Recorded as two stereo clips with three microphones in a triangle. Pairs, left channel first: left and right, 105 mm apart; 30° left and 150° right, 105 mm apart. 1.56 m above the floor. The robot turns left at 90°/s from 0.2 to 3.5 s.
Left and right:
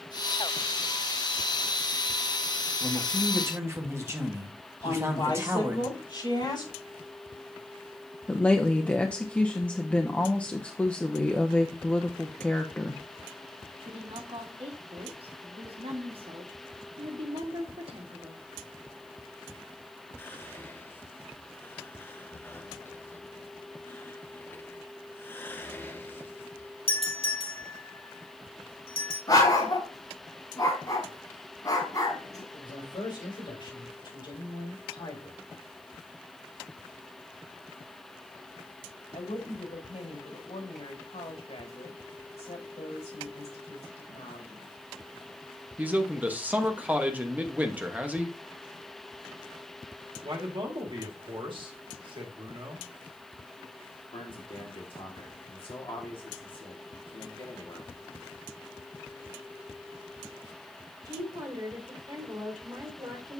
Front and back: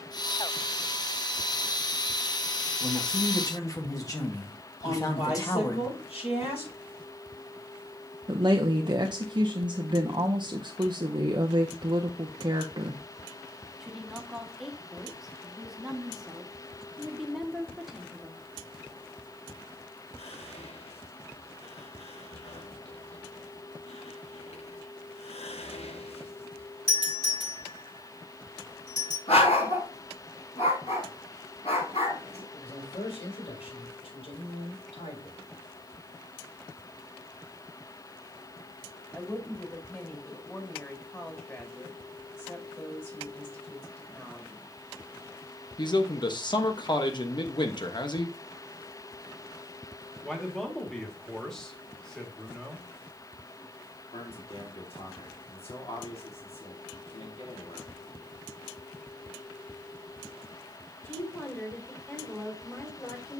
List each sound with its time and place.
2.8 s a man speaking: 35° left, 1.6 m; by 5.8 s 25° right, 1.6 m
4.8 s a woman speaking: 45° left, 6 m
8.3 s a woman speaking: 170° left, 0.7 m
13.8 s a woman speaking: 65° right, 1.7 m
20.2 s whispering: 20° left, 1.2 m
26.9 s a doorbell: 75° left, 5 m
29.3 s a dog barking: 35° left, 6.5 m
32.5 s a man speaking: 50° left, 5.5 m
39.1 s a woman speaking: 95° left, 4.5 m
45.8 s a man speaking: 15° right, 1.2 m
50.2 s a man speaking: 55° right, 2 m
54.1 s a man speaking: 55° left, 1.8 m
61.0 s a woman speaking: 40° right, 2.5 m